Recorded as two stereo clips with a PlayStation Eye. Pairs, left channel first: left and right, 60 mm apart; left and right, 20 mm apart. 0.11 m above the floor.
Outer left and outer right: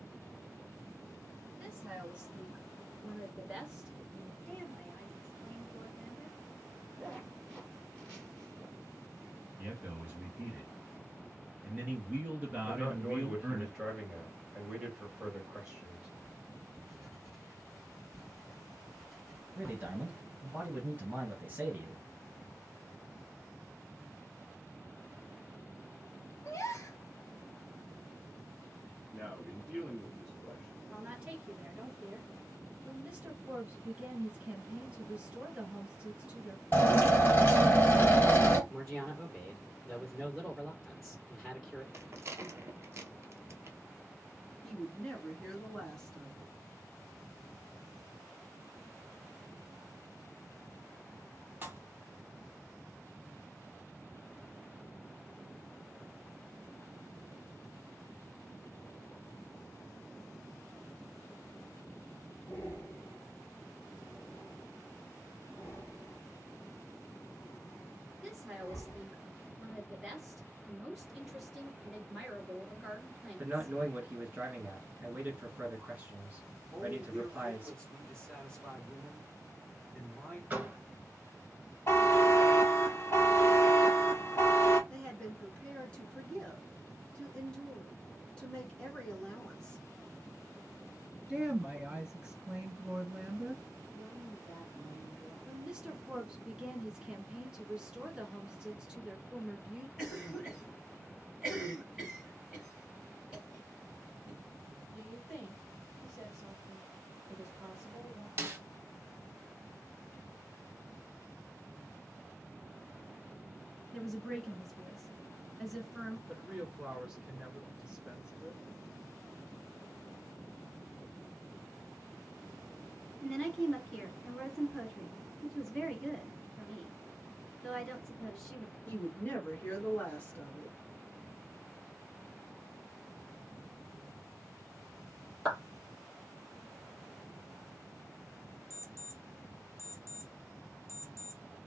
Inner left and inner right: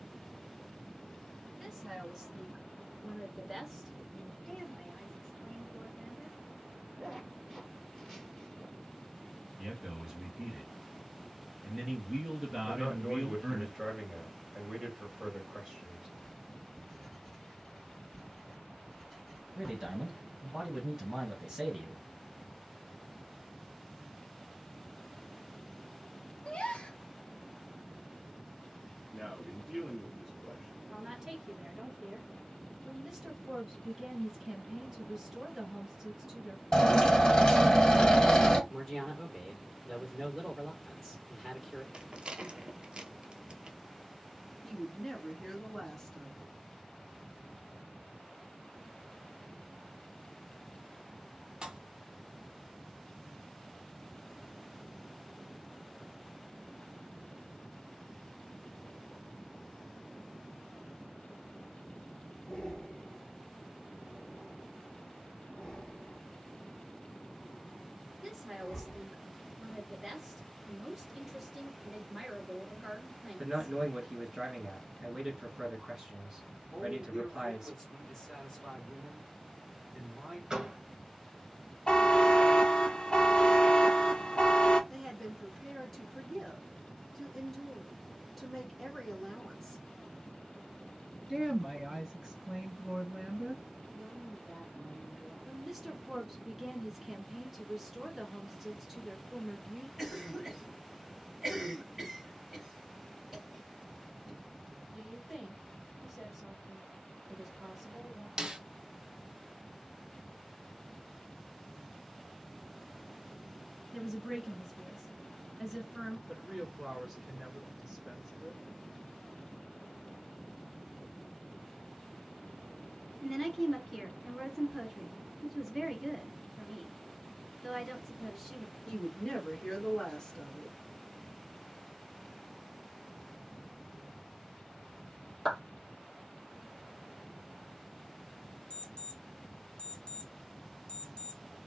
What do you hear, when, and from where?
1.5 s a woman speaking: 20° right (ahead or behind), 1.7 m; by 4.3 s 10° right (ahead or behind), 2 m
4.5 s a woman speaking: 10° left (ahead or behind), 2.5 m
7.0 s a zipper: centre (ahead or behind), 2.5 m
9.6 s a man speaking: 25° right (ahead or behind), 1.9 m
12.7 s a man speaking: 15° right (ahead or behind), 2.0 m
16.2 s writing: centre (ahead or behind), 1.6 m
19.6 s a man speaking: 30° right (ahead or behind), 1.5 m
26.4 s a gasp: 55° left (ahead or behind), 0.7 m
29.1 s a man speaking: centre (ahead or behind), 1.3 m
30.9 s a woman speaking: 20° right (ahead or behind), 2.5 m
32.8 s a woman speaking: 25° right (ahead or behind), 1.4 m
36.7 s a drill: 30° left (ahead or behind), 1.6 m
38.7 s a man speaking: centre (ahead or behind), 2.5 m
41.9 s a rattle: 45° right (ahead or behind), 0.6 m
44.6 s a woman speaking: 10° left (ahead or behind), 1.5 m
51.6 s a pop: 35° right (ahead or behind), 0.8 m
62.5 s breathing: 40° left (ahead or behind), 0.9 m
68.2 s a woman speaking: centre (ahead or behind), 1.9 m
73.4 s a man speaking: 30° right (ahead or behind), 1.6 m
76.7 s a man speaking: 15° left (ahead or behind), 2.5 m
80.5 s a door slam: 25° right (ahead or behind), 1.4 m
81.9 s a buzzer: 45° left (ahead or behind), 0.9 m
84.9 s a woman speaking: 15° left (ahead or behind), 1.4 m
91.3 s a woman speaking: 20° right (ahead or behind), 1.8 m
93.9 s a woman speaking: 20° left (ahead or behind), 1.3 m
95.5 s a woman speaking: 15° right (ahead or behind), 1.1 m
100.0 s a cough: 10° right (ahead or behind), 2.5 m
104.9 s a woman speaking: 5° right (ahead or behind), 2.5 m
108.4 s a snare drum: 35° right (ahead or behind), 0.7 m
113.9 s a woman speaking: centre (ahead or behind), 1.1 m
116.3 s a woman speaking: 15° right (ahead or behind), 1.1 m
123.2 s a woman speaking: 5° left (ahead or behind), 1.9 m
128.9 s a woman speaking: 25° left (ahead or behind), 1.3 m
135.4 s a clap: 10° left (ahead or behind), 1.9 m
138.7 s an alarm clock: 50° left (ahead or behind), 1.1 m